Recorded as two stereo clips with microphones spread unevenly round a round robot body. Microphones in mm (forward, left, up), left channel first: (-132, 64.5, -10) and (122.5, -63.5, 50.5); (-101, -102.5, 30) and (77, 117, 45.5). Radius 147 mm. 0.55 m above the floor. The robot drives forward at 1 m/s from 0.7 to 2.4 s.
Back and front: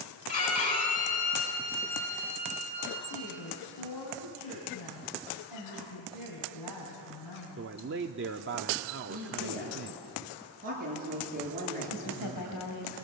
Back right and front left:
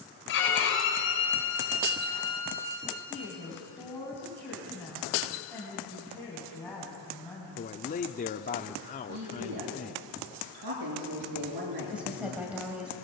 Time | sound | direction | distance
0.3 | a violin | straight behind | 4 m
3.1 | a woman speaking | 145° left | 5.5 m
7.6 | a man speaking | 80° right | 0.9 m
9.1 | a man speaking | 35° left | 8.5 m
11.9 | a woman speaking | 135° left | 3.5 m